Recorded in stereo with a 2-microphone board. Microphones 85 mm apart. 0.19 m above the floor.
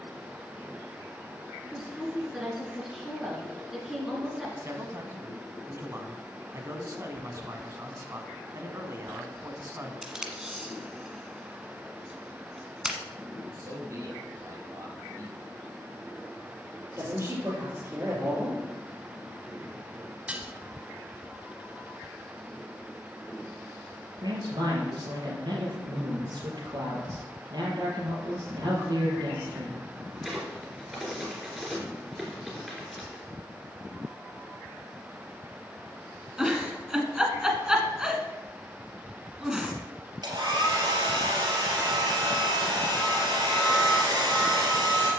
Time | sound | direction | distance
1.7 | a woman speaking | 5° right (ahead or behind) | 2 m
4.6 | a man speaking | 35° right (ahead or behind) | 1.4 m
10.0 | tape being pulled | 10° right (ahead or behind) | 1.4 m
13.5 | a man speaking | 40° right (ahead or behind) | 4.5 m
17.0 | a woman speaking | 30° right (ahead or behind) | 4.5 m
20.3 | dishes clattering | 15° right (ahead or behind) | 0.8 m
24.2 | a man speaking | 55° right (ahead or behind) | 4 m
30.2 | a crack | 5° right (ahead or behind) | 3.5 m
36.4 | a giggle | 10° right (ahead or behind) | 1.5 m
40.2 | a hair dryer | 55° right (ahead or behind) | 3 m